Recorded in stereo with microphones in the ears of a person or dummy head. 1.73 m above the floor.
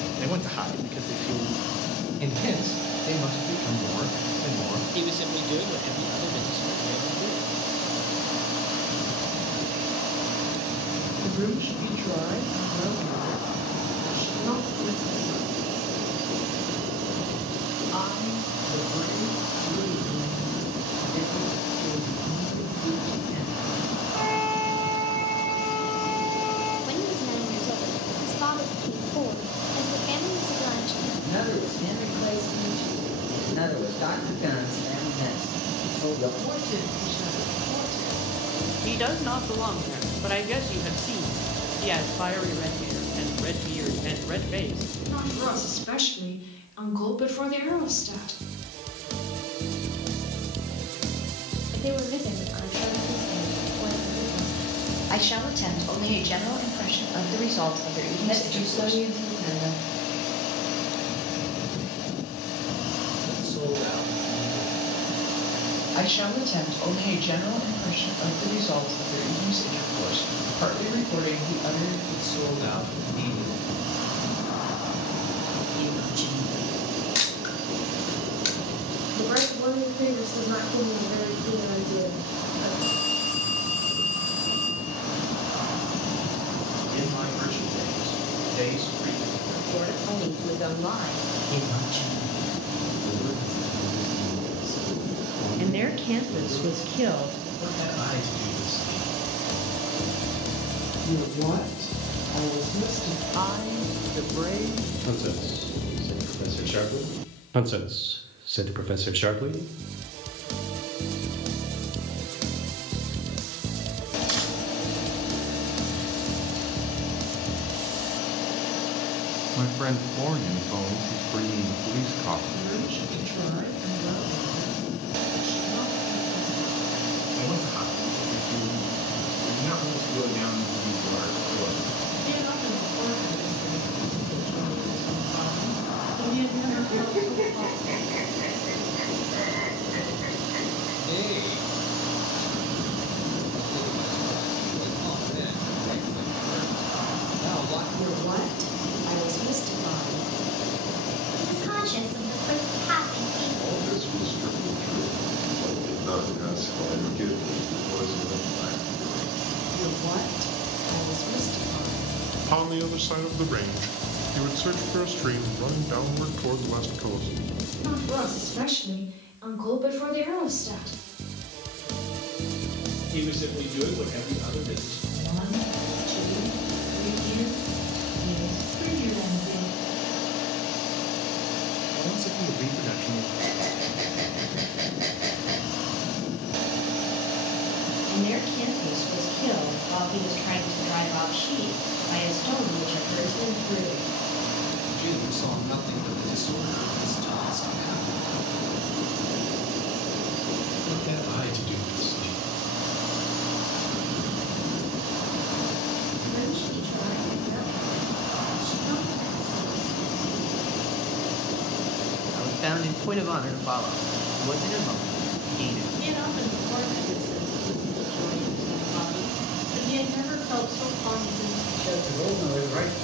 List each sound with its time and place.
0.2 s a man speaking: 10° right (ahead or behind), 0.7 m
2.2 s a man speaking: 5° left (ahead or behind), 1.1 m
4.9 s a man speaking: 30° right (ahead or behind), 0.5 m
11.2 s a woman speaking: 15° right (ahead or behind), 1.2 m
17.9 s a woman speaking: 20° left (ahead or behind), 2.5 m
24.1 s a flute: 45° right (ahead or behind), 2 m
26.9 s a woman speaking: 25° left (ahead or behind), 0.8 m
31.2 s a man speaking: 40° left (ahead or behind), 0.8 m
36.4 s a woman speaking: 45° right (ahead or behind), 1.5 m
38.8 s a woman speaking: 5° left (ahead or behind), 0.9 m
45.1 s a woman speaking: 70° left (ahead or behind), 2.0 m
51.7 s a woman speaking: 15° right (ahead or behind), 0.8 m
55.1 s a woman speaking: 15° left (ahead or behind), 1.4 m
58.3 s a woman speaking: 5° right (ahead or behind), 1.8 m
63.3 s a man speaking: 20° left (ahead or behind), 4 m
66.0 s a woman speaking: 25° left (ahead or behind), 1.6 m
72.1 s a man speaking: 50° left (ahead or behind), 2.5 m
75.8 s a man speaking: 80° right, 1.8 m
77.2 s a camera shutter: 55° left (ahead or behind), 2 m
79.2 s a woman speaking: 80° right, 1.1 m
82.8 s a phone ringing: 10° left (ahead or behind), 1.6 m
86.9 s a man speaking: 35° left (ahead or behind), 4 m
89.6 s a woman speaking: 20° left (ahead or behind), 0.5 m
91.5 s a man speaking: 25° left (ahead or behind), 1.5 m
93.0 s a man speaking: 30° left (ahead or behind), 3 m
95.6 s a woman speaking: 40° right (ahead or behind), 0.5 m
97.6 s a man speaking: 20° right (ahead or behind), 3 m
101.0 s a woman speaking: 35° left (ahead or behind), 1.0 m
103.3 s a woman speaking: 15° right (ahead or behind), 0.6 m
105.0 s a man speaking: 50° left (ahead or behind), 0.7 m
107.5 s a man speaking: 25° right (ahead or behind), 0.5 m
114.2 s a dropped coin: 65° right (ahead or behind), 3.5 m
119.5 s a man speaking: centre (ahead or behind), 0.8 m
122.5 s a woman speaking: 75° right (ahead or behind), 1.6 m
127.3 s a man speaking: 10° right (ahead or behind), 3 m
132.2 s a woman speaking: 45° left (ahead or behind), 3 m
136.7 s laughter: 40° right (ahead or behind), 1.1 m
141.0 s a man speaking: 20° left (ahead or behind), 0.9 m
147.9 s a woman speaking: 75° right (ahead or behind), 1.4 m
151.3 s a woman speaking: 5° left (ahead or behind), 4 m
153.6 s a man speaking: 5° right (ahead or behind), 1.8 m
159.7 s a woman speaking: 60° right (ahead or behind), 1.1 m
162.4 s a man speaking: 65° right (ahead or behind), 0.7 m
167.8 s a woman speaking: 10° right (ahead or behind), 3 m
173.1 s a man speaking: 10° right (ahead or behind), 2 m
175.1 s a woman speaking: 55° right (ahead or behind), 2.5 m
182.0 s a man speaking: 50° left (ahead or behind), 0.9 m
183.4 s a squeak: 20° right (ahead or behind), 1.6 m
188.1 s a woman speaking: 40° left (ahead or behind), 1.2 m
195.0 s a man speaking: 65° left (ahead or behind), 1.8 m
200.9 s a man speaking: 35° left (ahead or behind), 1.9 m
206.2 s a woman speaking: 55° right (ahead or behind), 2.5 m
212.3 s a man speaking: 5° left (ahead or behind), 0.9 m
216.0 s a woman speaking: centre (ahead or behind), 2.5 m
221.7 s a man speaking: 5° right (ahead or behind), 2.5 m